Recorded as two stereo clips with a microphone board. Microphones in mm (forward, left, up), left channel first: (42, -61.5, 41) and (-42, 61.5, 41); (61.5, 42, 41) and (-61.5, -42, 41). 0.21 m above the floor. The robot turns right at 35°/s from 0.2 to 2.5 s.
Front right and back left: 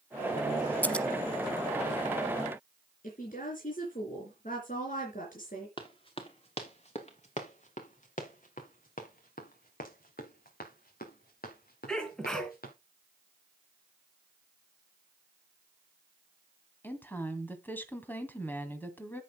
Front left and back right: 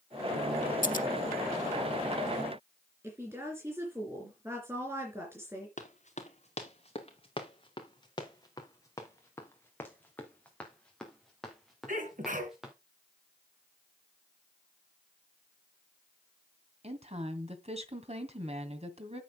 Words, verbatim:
If he does, he's a fool. That's all I've got to say. In time, the fish complained to Manu that the river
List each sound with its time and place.
0.8 s scissors: 20° left, 0.9 m; by 1.1 s 30° left, 0.9 m
3.0 s a woman speaking: 75° right, 3.5 m
5.8 s running footsteps: straight ahead, 3.5 m; by 12.7 s 60° right, 5.5 m
11.9 s a sneeze: 140° right, 3 m
16.8 s a woman speaking: 130° right, 2 m